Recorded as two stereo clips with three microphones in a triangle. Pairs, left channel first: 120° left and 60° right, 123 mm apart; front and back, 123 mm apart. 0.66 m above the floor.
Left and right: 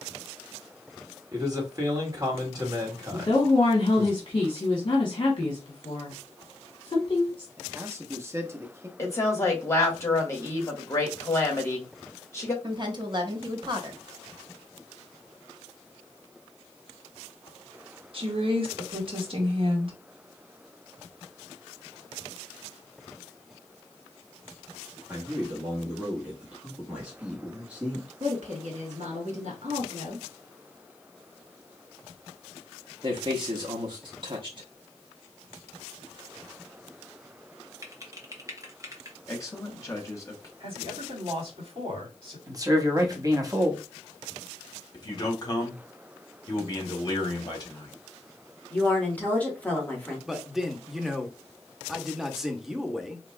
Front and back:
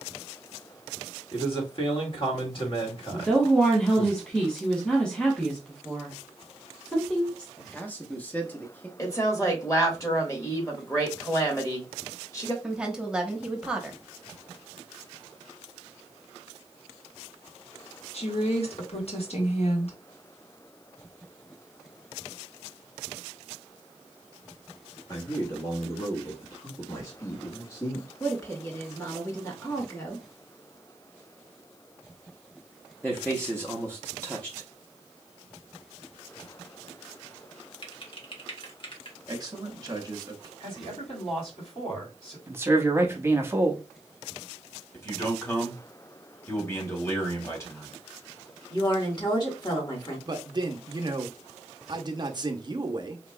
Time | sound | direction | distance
1.3 | a man speaking | 10° right | 1.6 m
3.1 | a woman speaking | 80° left | 1.2 m
7.6 | a man speaking | 50° right | 0.8 m
9.0 | a woman speaking | 60° left | 1.4 m
12.6 | a woman speaking | 100° right | 0.9 m
18.1 | a woman speaking | 20° right | 1.4 m
25.1 | a man speaking | 5° left | 1.1 m
28.2 | a woman speaking | 65° right | 1.7 m
33.0 | a man speaking | 70° right | 0.7 m
37.8 | typing on a keyboard | 5° right | 1.0 m
39.3 | a man speaking | 160° left | 0.9 m
40.6 | a man speaking | 30° right | 2 m
42.5 | a man speaking | 115° right | 0.9 m
44.9 | a man speaking | 65° left | 1.5 m
48.7 | a woman speaking | 45° left | 1.4 m
50.3 | a man speaking | 145° right | 0.7 m